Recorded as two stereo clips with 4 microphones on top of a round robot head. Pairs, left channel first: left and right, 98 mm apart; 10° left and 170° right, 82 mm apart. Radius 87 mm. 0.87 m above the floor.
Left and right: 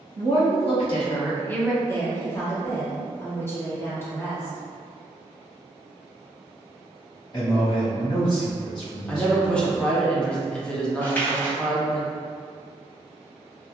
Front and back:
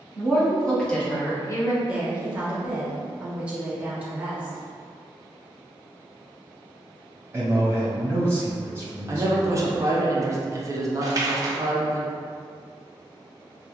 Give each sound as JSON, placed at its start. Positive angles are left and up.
{"t": 0.1, "sound": "a woman speaking", "azimuth_deg": 100, "distance_m": 1.9}
{"t": 1.8, "sound": "a woman speaking", "azimuth_deg": 130, "distance_m": 0.7}
{"t": 7.3, "sound": "a man speaking", "azimuth_deg": 135, "distance_m": 1.7}
{"t": 9.1, "sound": "a man speaking", "azimuth_deg": 165, "distance_m": 0.6}
{"t": 11.0, "sound": "a splash", "azimuth_deg": 160, "distance_m": 0.6}